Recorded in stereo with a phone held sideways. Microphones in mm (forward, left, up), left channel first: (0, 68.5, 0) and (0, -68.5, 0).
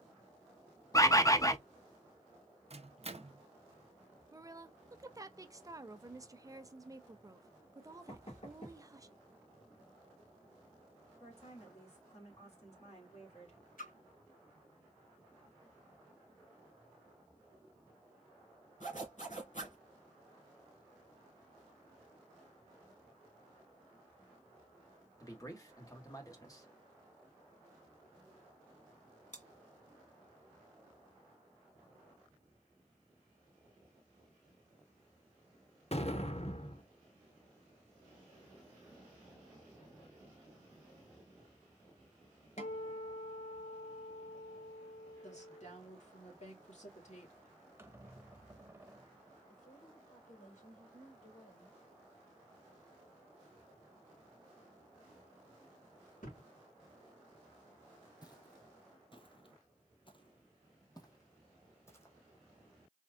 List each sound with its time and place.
0.9 s a bird: 25° left (ahead or behind), 0.5 m
2.7 s a microwave: 50° right (ahead or behind), 0.7 m
4.3 s a woman speaking: 25° right (ahead or behind), 0.6 m
8.1 s knocking: 50° left (ahead or behind), 1.8 m
11.2 s a woman speaking: 55° left (ahead or behind), 2.5 m
13.8 s a splash: 75° left (ahead or behind), 3.5 m
18.8 s a zipper: 65° left (ahead or behind), 2.5 m
25.2 s a man speaking: 25° left (ahead or behind), 1.6 m
29.3 s chewing: 60° left (ahead or behind), 1.9 m
35.9 s an explosion: 50° left (ahead or behind), 0.7 m
42.6 s a guitar: 55° left (ahead or behind), 1.4 m
45.2 s a woman speaking: 55° left (ahead or behind), 1.9 m
47.8 s a squeak: 20° right (ahead or behind), 0.7 m
49.5 s a woman speaking: 70° left (ahead or behind), 3 m
56.2 s a thud: 75° left (ahead or behind), 3 m
58.2 s footsteps: 30° left (ahead or behind), 1.5 m; by 62.1 s 15° left (ahead or behind), 1.9 m